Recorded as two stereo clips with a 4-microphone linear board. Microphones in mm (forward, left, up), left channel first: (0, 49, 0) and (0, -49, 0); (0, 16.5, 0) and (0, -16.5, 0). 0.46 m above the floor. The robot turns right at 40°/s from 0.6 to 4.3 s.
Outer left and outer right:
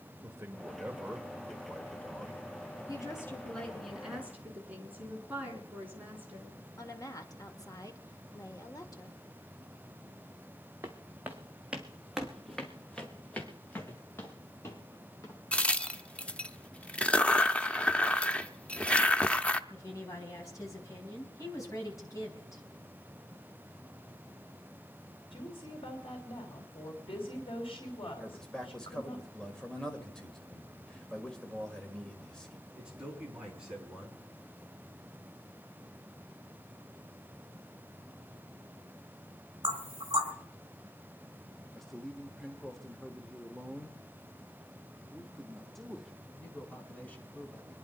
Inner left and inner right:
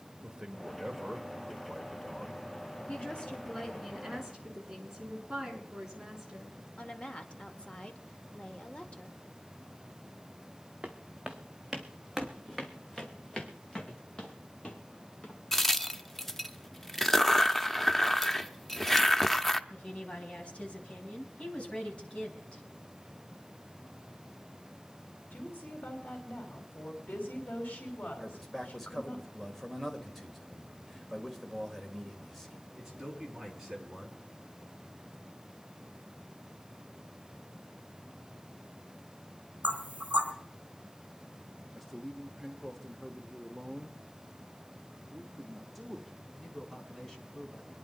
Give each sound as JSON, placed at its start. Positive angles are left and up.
{"t": 0.2, "sound": "a man speaking", "azimuth_deg": -35, "distance_m": 2.0}
{"t": 2.9, "sound": "a woman speaking", "azimuth_deg": 140, "distance_m": 4.5}
{"t": 6.8, "sound": "a woman speaking", "side_deg": 40, "distance_m": 1.6}
{"t": 10.8, "sound": "footsteps", "side_deg": -25, "distance_m": 2.0}
{"t": 15.5, "sound": "a crack", "side_deg": 10, "distance_m": 0.6}
{"t": 19.7, "sound": "a woman speaking", "side_deg": 35, "distance_m": 4.0}
{"t": 25.3, "sound": "a woman speaking", "side_deg": 65, "distance_m": 2.5}
{"t": 28.2, "sound": "a man speaking", "side_deg": 5, "distance_m": 2.0}
{"t": 32.8, "sound": "a man speaking", "side_deg": -10, "distance_m": 5.5}
{"t": 39.6, "sound": "knocking", "side_deg": -40, "distance_m": 3.0}
{"t": 41.7, "sound": "a man speaking", "side_deg": 5, "distance_m": 1.2}
{"t": 46.3, "sound": "a man speaking", "side_deg": 15, "distance_m": 3.0}